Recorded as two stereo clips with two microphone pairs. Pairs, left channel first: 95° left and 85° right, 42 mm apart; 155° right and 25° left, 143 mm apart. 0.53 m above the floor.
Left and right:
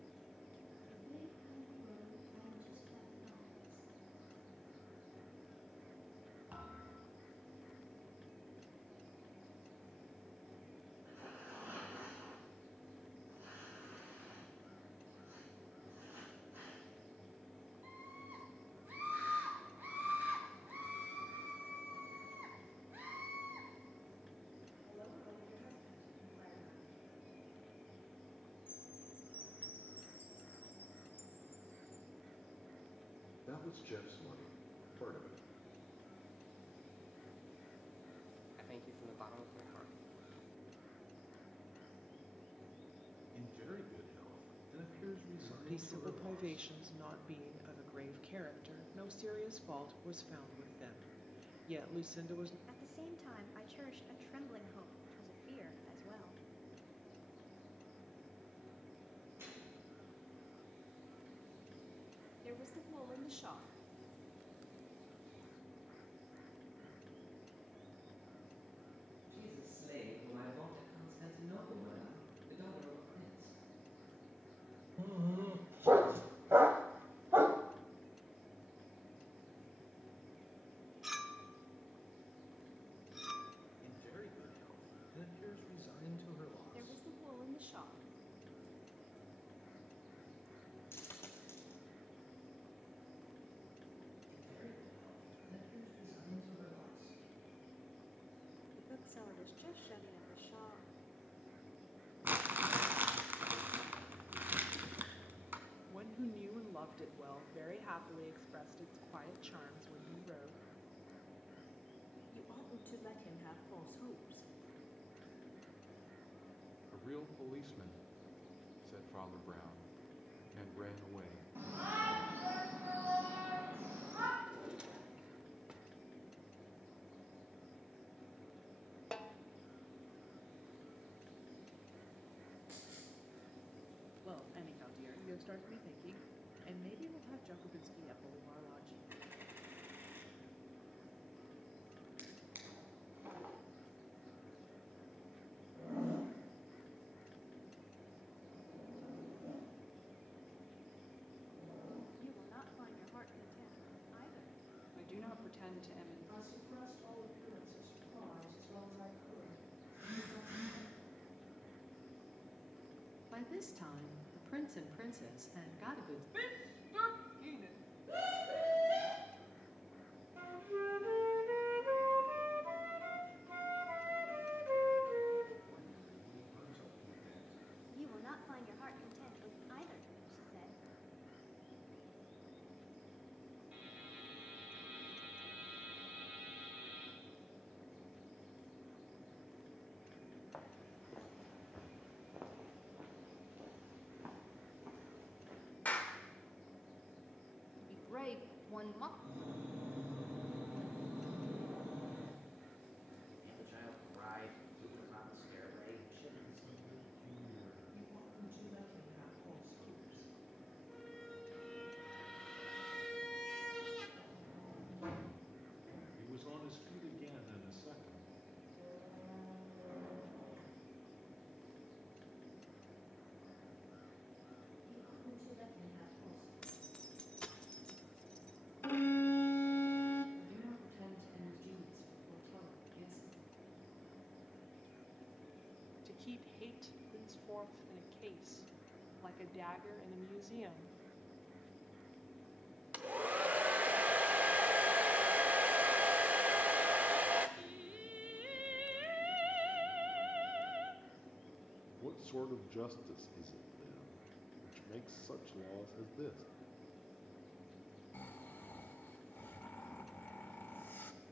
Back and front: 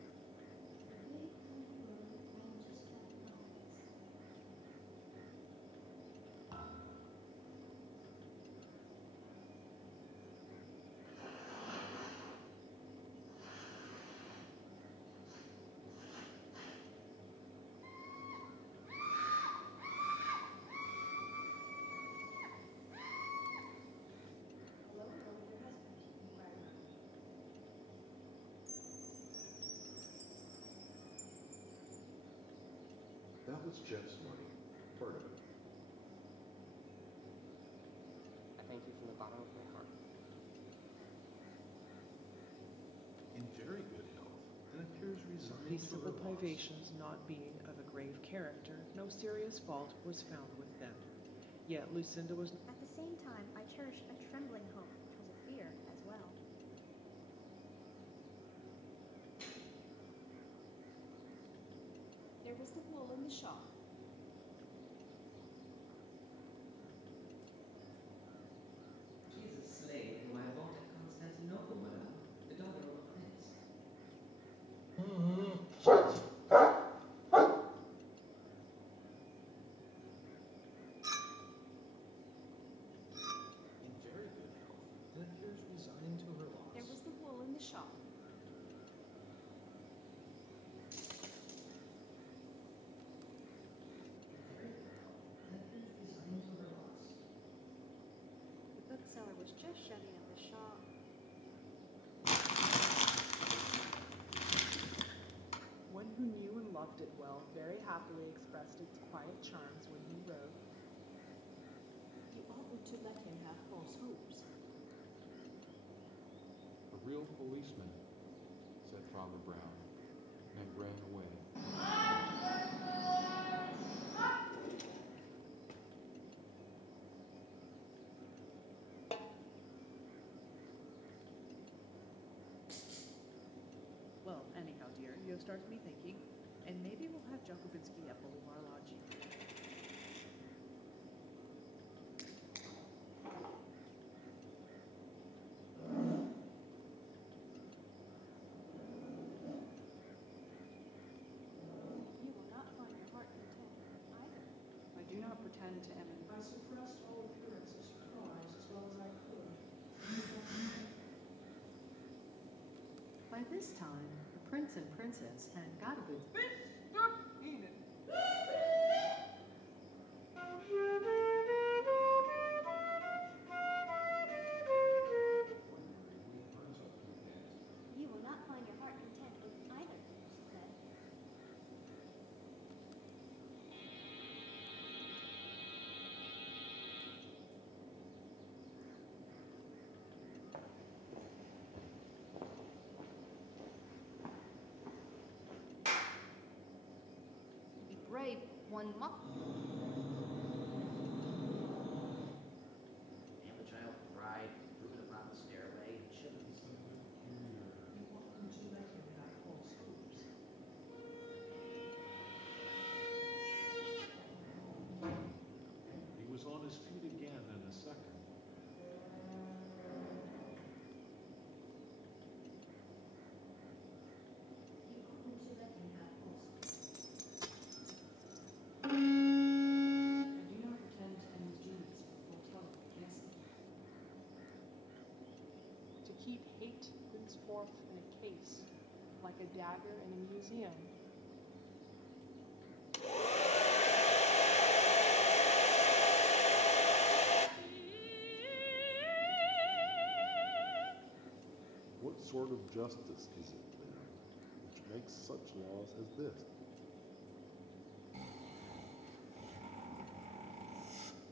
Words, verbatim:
That was Jeff's money, part of it. I thank you from the bottom of my heart. In very good health, and appears resigned to her loss. Privations not being of a grave character, no serious fault was found with them. Yet Lucinda was... At the same time, I cherished a trembling hope, which was a fear as well. There was the bull in the shop. She is a slave whom I bought at Constantinople, madame, the daughter of a prince. In very good health, and appears resigned to her loss. There was the bull in the shop. The bookseller was just shutting up his shop. One who knew and loved it well very happily expressed its quiet charms when he wrote, "You oughtn't to let him have false hopes." A real policeman, said Father Brown, and ran away. Well, anyhow, dear, you have started me thinking, and maybe we'll have Jokovinsky at Bolivar Lodge. You will not find your heart content either. I do not pretend to eminence. I suppressed all appearance of surprise as well as I could. By this time, the prince and princess had got a good... Mister Keenan! You will not find your heart content with either, she said. Brave one must. And the child cried, moving upon the stairway, and shivered. You oughtn't to let him have false hopes. He was on his feet again in a second. You oughtn't to let him have false hopes. I do not pretend to any genius for foretelling or guessing. To keep hate thenceforth in a case, like a dagger in a museum. What sort of justice is it, then, which makes such laws as this?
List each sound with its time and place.
0.9 s a woman speaking: 30° right, 6.5 m
6.5 s a thud: 40° right, 2.5 m
11.1 s tearing paper: 60° right, 9 m
17.8 s a scream: 50° right, 3 m
24.8 s a woman speaking: 50° right, 9 m
28.7 s a chime: 65° left, 0.8 m
33.5 s a man speaking: 75° left, 1.3 m
38.6 s a man speaking: 5° left, 0.9 m
43.3 s a man speaking: 60° right, 1.1 m
45.7 s a woman speaking: 50° right, 0.7 m
52.7 s a woman speaking: 160° right, 0.6 m
59.4 s a microwave: 75° right, 4.5 m
62.4 s a woman speaking: 155° right, 1.1 m
69.3 s a man speaking: 60° right, 6 m
75.0 s a dog barking: 65° right, 0.9 m
81.0 s a clink: 10° right, 0.6 m
83.8 s a man speaking: 70° left, 1.4 m
86.7 s a woman speaking: 75° right, 0.9 m
90.9 s a dropped coin: 100° left, 1.6 m
94.3 s a man speaking: 80° right, 4.5 m
98.8 s a woman speaking: 105° left, 1.0 m
102.2 s crumpling: 120° right, 0.9 m
105.9 s a woman speaking: 25° right, 0.8 m
112.3 s a woman speaking: 70° left, 1.1 m
116.9 s a man speaking: 10° left, 1.1 m
121.5 s a shout: 85° right, 3 m
124.4 s a drawer: 150° right, 1.0 m
129.1 s a snare drum: 165° left, 0.6 m
132.7 s a dropped coin: 50° right, 7.5 m
134.2 s a woman speaking: 75° right, 0.6 m
139.1 s a dropped coin: 115° right, 1.2 m
142.2 s a drawer: 50° right, 1.7 m
145.8 s a zipper: 75° right, 7 m
152.1 s a woman speaking: 65° left, 1.2 m
154.9 s a woman speaking: 65° left, 1.3 m
156.3 s a woman speaking: 65° right, 8 m
159.8 s a phone buzzing: 60° right, 8.5 m
163.3 s a woman speaking: 25° right, 1.2 m
166.3 s a shout: 115° right, 0.8 m
168.1 s a scream: 85° right, 5.5 m
170.4 s a flute: 65° right, 1.2 m
175.7 s a man speaking: 30° right, 4 m
177.9 s a woman speaking: 5° left, 1.3 m
183.7 s a buzzer: 30° right, 6 m
190.5 s footsteps: 35° left, 1.9 m; by 195.6 s 55° right, 4.5 m
195.8 s a clap: 50° left, 1.2 m
197.8 s a woman speaking: 125° left, 1.0 m
199.2 s breathing: 60° right, 7.5 m
203.4 s a man speaking: 70° right, 7 m
206.4 s a man speaking: 90° right, 4.5 m
207.9 s a woman speaking: 55° right, 9.5 m
210.9 s a squeak: 170° left, 1.5 m
214.2 s a sliding door: 50° right, 9 m
216.1 s a man speaking: 60° right, 1.3 m
218.8 s a squeak: 80° right, 2.5 m
224.9 s a woman speaking: 75° right, 7 m
226.6 s keys jangling: 55° left, 0.7 m
228.8 s a violin: 95° left, 0.7 m
230.3 s a woman speaking: 55° right, 9.5 m
236.1 s a woman speaking: 5° right, 0.7 m
242.9 s a hair dryer: 125° right, 0.6 m
247.6 s singing: 95° right, 0.5 m
252.0 s a man speaking: 65° left, 0.9 m
258.1 s snoring: 60° left, 0.6 m